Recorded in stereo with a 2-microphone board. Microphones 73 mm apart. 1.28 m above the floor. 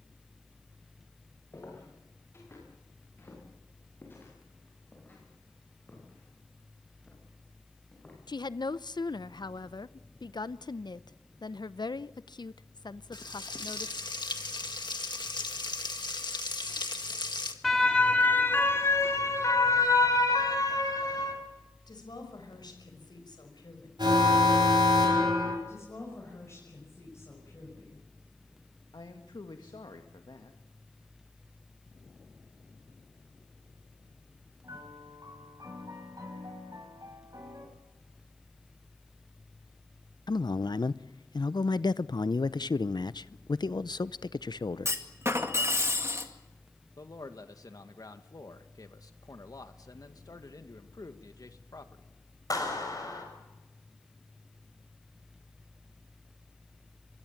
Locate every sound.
1.5 s footsteps: 35° left (ahead or behind), 10 m; by 8.2 s 15° left (ahead or behind), 10.5 m
8.3 s a woman speaking: 75° left (ahead or behind), 0.7 m
13.1 s frying: 80° left, 1.9 m
17.6 s a siren: 5° left (ahead or behind), 2.5 m; by 21.3 s 60° left (ahead or behind), 6.5 m
21.9 s a woman speaking: 70° left (ahead or behind), 5.5 m
24.0 s an alarm: 80° right, 4.5 m
25.7 s a woman speaking: 40° left (ahead or behind), 6 m
28.9 s a man speaking: 85° left, 1.8 m
34.6 s a piano: 55° right (ahead or behind), 6.5 m
40.3 s a man speaking: 70° left (ahead or behind), 0.7 m
44.9 s a clunk: 40° right (ahead or behind), 2 m
47.0 s a man speaking: 55° left (ahead or behind), 1.7 m
52.5 s a clap: 55° left (ahead or behind), 7 m